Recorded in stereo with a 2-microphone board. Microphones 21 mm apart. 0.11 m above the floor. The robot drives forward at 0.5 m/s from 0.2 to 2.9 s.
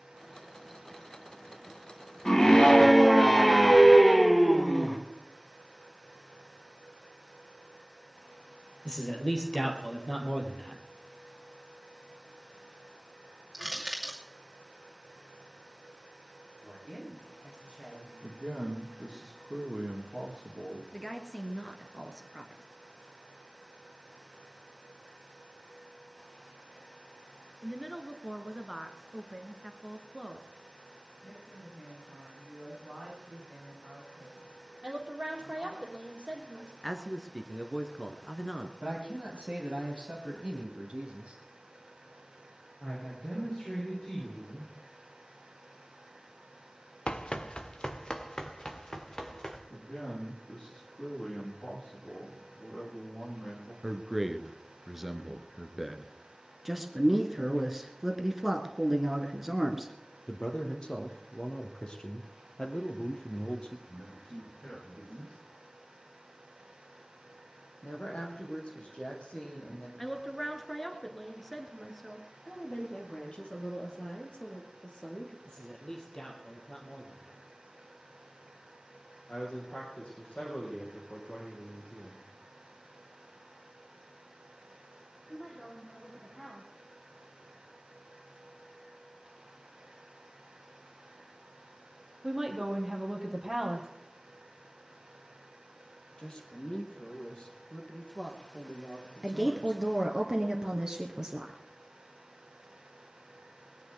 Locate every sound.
2.2 s a scream: 30° left (ahead or behind), 1.7 m
8.8 s a man speaking: 45° left (ahead or behind), 3 m
13.5 s crushing: 15° right (ahead or behind), 2.5 m
16.6 s a man speaking: 55° left (ahead or behind), 6.5 m
18.2 s a man speaking: 45° right (ahead or behind), 3 m
20.9 s a woman speaking: 30° left (ahead or behind), 1.5 m
27.6 s a woman speaking: 5° right (ahead or behind), 1.2 m
31.2 s a woman speaking: 80° left, 7 m
34.8 s a woman speaking: 50° right (ahead or behind), 3.5 m
36.8 s a man speaking: 15° left (ahead or behind), 1.1 m
38.8 s a man speaking: 65° right (ahead or behind), 2.5 m
42.8 s a man speaking: 65° left (ahead or behind), 8.5 m
47.1 s running footsteps: 75° left (ahead or behind), 0.8 m; by 49.6 s 35° left (ahead or behind), 3 m
49.7 s a man speaking: 75° left (ahead or behind), 8 m
53.8 s a man speaking: 15° right (ahead or behind), 1.1 m
56.6 s a man speaking: 10° right (ahead or behind), 1.2 m
60.3 s a man speaking: 50° left (ahead or behind), 2 m
63.9 s a man speaking: 80° left, 8.5 m
67.8 s a woman speaking: 75° left (ahead or behind), 4 m
70.0 s a woman speaking: 10° left (ahead or behind), 1.2 m
72.5 s a woman speaking: 55° left (ahead or behind), 3 m
75.5 s a man speaking: 35° left (ahead or behind), 3.5 m
79.3 s a man speaking: 70° left (ahead or behind), 4 m
85.3 s a woman speaking: 35° left (ahead or behind), 4 m
92.2 s a woman speaking: 20° right (ahead or behind), 2.5 m
96.2 s a man speaking: 50° left (ahead or behind), 3 m
99.2 s a woman speaking: 30° right (ahead or behind), 1.4 m